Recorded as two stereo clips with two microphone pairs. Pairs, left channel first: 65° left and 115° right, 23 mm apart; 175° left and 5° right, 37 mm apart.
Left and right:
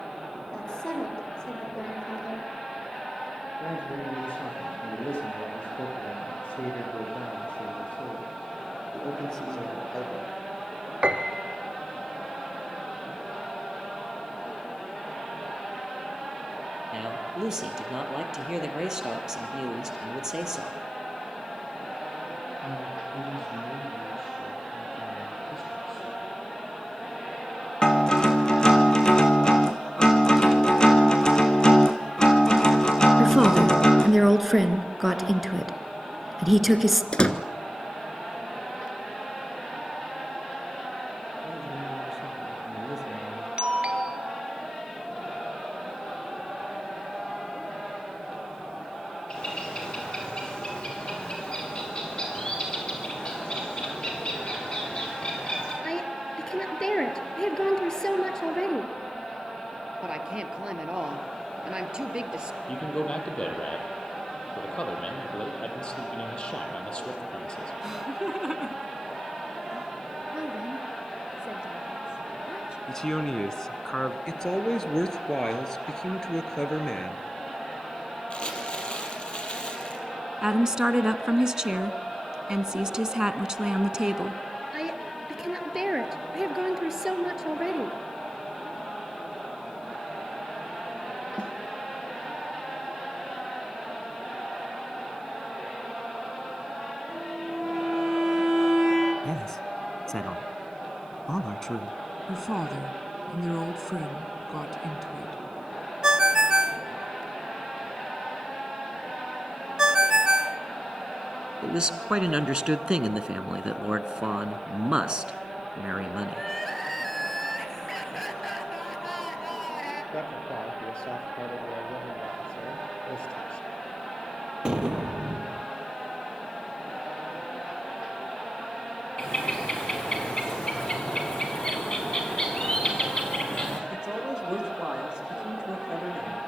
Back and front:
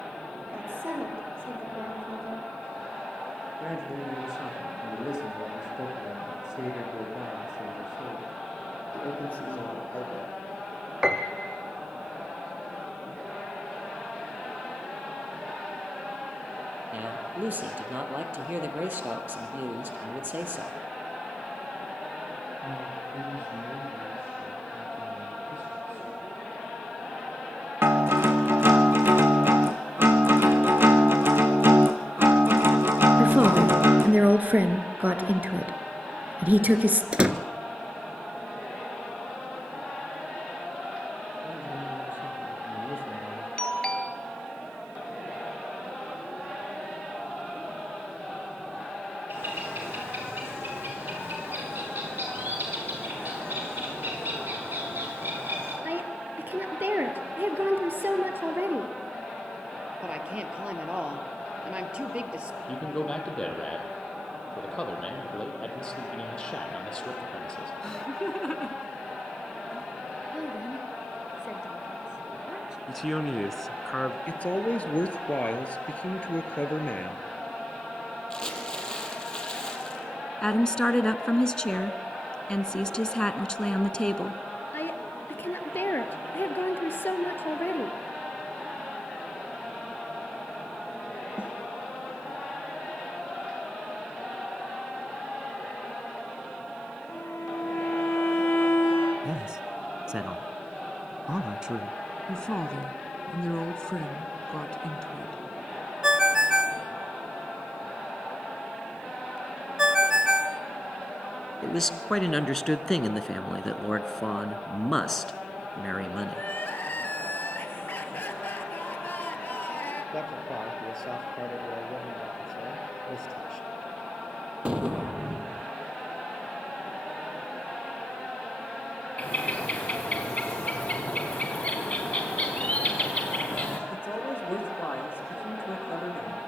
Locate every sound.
0.5 s a woman speaking: 15° left, 7.5 m
3.6 s a man speaking: 65° left, 8 m
8.9 s a man speaking: 130° left, 7 m
11.0 s a piano: 80° right, 3 m
16.9 s a man speaking: 45° right, 4 m
22.6 s a man speaking: 15° right, 6 m
27.8 s a guitar: 10° left, 2 m
33.2 s a woman speaking: 25° right, 2.5 m
37.1 s a door slam: 45° left, 1.6 m
41.4 s a man speaking: 35° right, 4.5 m
43.6 s a doorbell: 125° right, 3.5 m
49.3 s a bird: 20° left, 8 m
55.8 s a woman speaking: 10° left, 3 m
60.0 s a woman speaking: 65° right, 3 m
62.7 s a man speaking: 110° left, 5 m
67.8 s laughter: 165° right, 1.2 m
70.3 s a woman speaking: 75° right, 3 m
72.9 s a man speaking: 95° left, 1.2 m
74.3 s a man speaking: 125° left, 2.5 m
78.3 s crumpling: 105° left, 5 m
80.4 s a woman speaking: 140° right, 1.3 m
84.7 s a woman speaking: straight behind, 2.5 m
91.4 s a snare drum: 40° left, 4 m
97.1 s a violin: 160° left, 4 m
99.2 s a man speaking: 25° left, 1.1 m
102.3 s a woman speaking: 160° left, 1.6 m
106.0 s a ringtone: 70° right, 1.1 m
111.6 s a man speaking: 110° right, 1.5 m
116.3 s crying: 155° left, 3 m
120.1 s a man speaking: 100° left, 3 m
124.7 s an explosion: 70° right, 0.7 m
129.2 s a bird: 120° left, 3.5 m
133.9 s a man speaking: 160° right, 8 m